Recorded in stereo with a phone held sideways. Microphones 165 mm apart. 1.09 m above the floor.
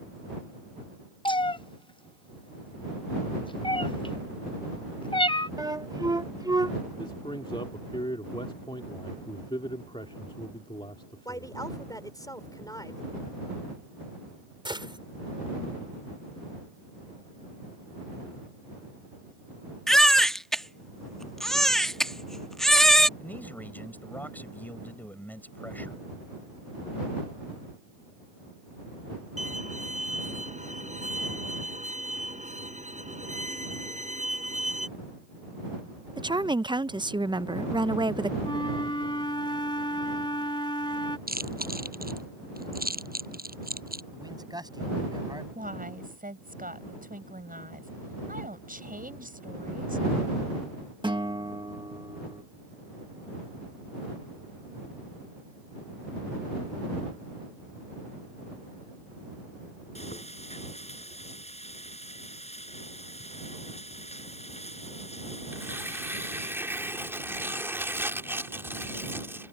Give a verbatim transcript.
This brings up a period of West Point life whose vivid impressions will be the last to fade. Why the alphabet itself connived. In these regions, the rocks have yielded to immense pressure. The charming countess, you remember, ran away with a... Wind's gusty. Why, said Scott with twinkling eyes, I don't change stories.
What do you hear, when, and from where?
1.2 s a cat meowing: 35° left (ahead or behind)
5.6 s a flute: 25° right (ahead or behind)
7.0 s a man speaking: 35° left (ahead or behind)
11.2 s a woman speaking: 25° left (ahead or behind)
14.7 s a gunshot: 30° right (ahead or behind)
19.9 s a baby crying: 5° left (ahead or behind)
23.2 s a man speaking: 10° left (ahead or behind)
29.4 s a violin: 50° right (ahead or behind)
36.2 s a woman speaking: 30° right (ahead or behind)
38.4 s a flute: 30° left (ahead or behind)
41.3 s chewing: 80° right
44.1 s a man speaking: 25° right (ahead or behind)
45.5 s a woman speaking: 65° right (ahead or behind)
51.0 s a guitar: 30° right (ahead or behind)
60.0 s frying: 45° left (ahead or behind)
65.5 s tearing paper: 15° right (ahead or behind)